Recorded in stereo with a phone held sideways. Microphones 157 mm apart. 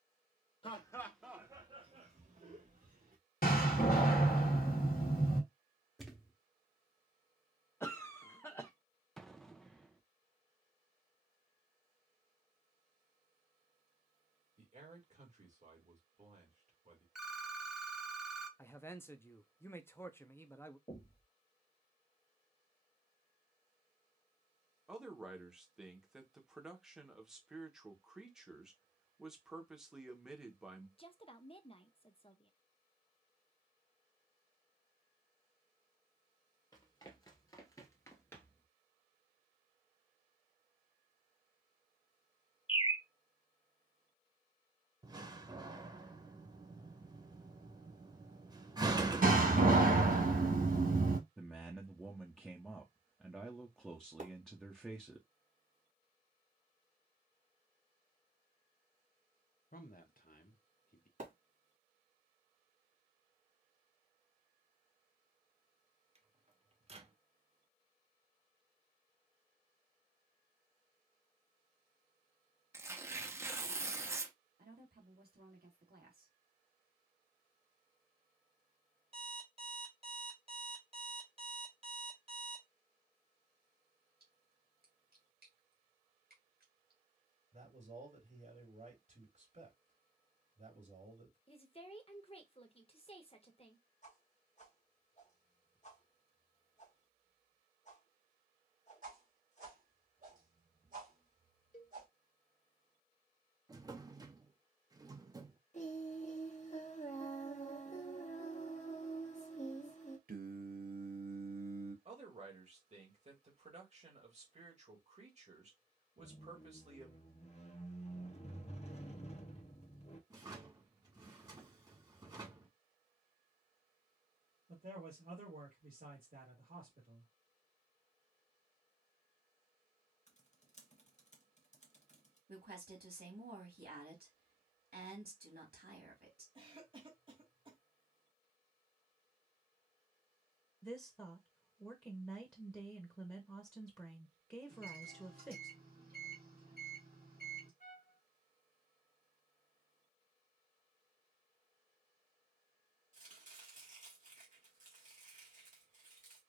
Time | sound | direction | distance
0.6 | laughter | 35° left (ahead or behind) | 1.1 m
3.4 | a door slam | 70° left (ahead or behind) | 1.3 m
6.0 | a thud | centre (ahead or behind) | 0.9 m
7.8 | a cough | 15° left (ahead or behind) | 0.6 m
9.2 | an explosion | centre (ahead or behind) | 0.5 m
14.6 | a man speaking | 50° right (ahead or behind) | 2 m
17.1 | a phone ringing | centre (ahead or behind) | 0.7 m
18.6 | a man speaking | 15° left (ahead or behind) | 0.6 m
20.9 | knocking | 40° left (ahead or behind) | 1.3 m
24.9 | a man speaking | 5° right (ahead or behind) | 1.0 m
31.0 | a woman speaking | 35° left (ahead or behind) | 0.6 m
36.7 | running footsteps | 25° left (ahead or behind) | 1.6 m
42.7 | a bird | 35° left (ahead or behind) | 0.5 m
45.0 | a door slam | 25° right (ahead or behind) | 0.8 m
49.2 | a door slam | 65° right (ahead or behind) | 1.3 m
51.4 | a man speaking | 5° left (ahead or behind) | 0.7 m
54.2 | a splash | 55° right (ahead or behind) | 1.1 m
59.7 | a man speaking | 65° left (ahead or behind) | 0.6 m
61.2 | a splash | 55° right (ahead or behind) | 2 m
66.2 | a microwave | 40° right (ahead or behind) | 0.8 m
72.7 | tearing paper | 15° right (ahead or behind) | 0.7 m
74.6 | a woman speaking | 80° right | 1.4 m
79.1 | an alarm clock | 40° right (ahead or behind) | 1.4 m
84.2 | a splash | 85° right | 1.8 m
87.5 | a man speaking | 45° right (ahead or behind) | 3 m
91.5 | a woman speaking | 40° left (ahead or behind) | 1.1 m
94.0 | a whoosh | 50° left (ahead or behind) | 1.1 m
99.0 | a whoosh | 60° right (ahead or behind) | 2 m
101.7 | a cowbell | 50° left (ahead or behind) | 1.4 m
103.7 | a drawer | 25° right (ahead or behind) | 0.7 m
105.7 | singing | 50° left (ahead or behind) | 1.0 m
110.3 | singing | 70° right (ahead or behind) | 0.8 m
112.0 | a man speaking | 45° right (ahead or behind) | 2 m
116.2 | a squeak | 45° left (ahead or behind) | 0.8 m
120.3 | a drawer | 25° right (ahead or behind) | 1.8 m
124.7 | a man speaking | 65° right (ahead or behind) | 1.9 m
130.3 | typing on a keyboard | 50° left (ahead or behind) | 0.9 m
132.5 | a woman speaking | 80° right | 2.5 m
136.6 | a cough | 30° right (ahead or behind) | 1.7 m
140.8 | a woman speaking | 20° left (ahead or behind) | 0.9 m
144.7 | a microwave | 80° right | 2.0 m
147.8 | a trumpet | 55° left (ahead or behind) | 0.7 m
153.1 | chopping | 55° right (ahead or behind) | 1.8 m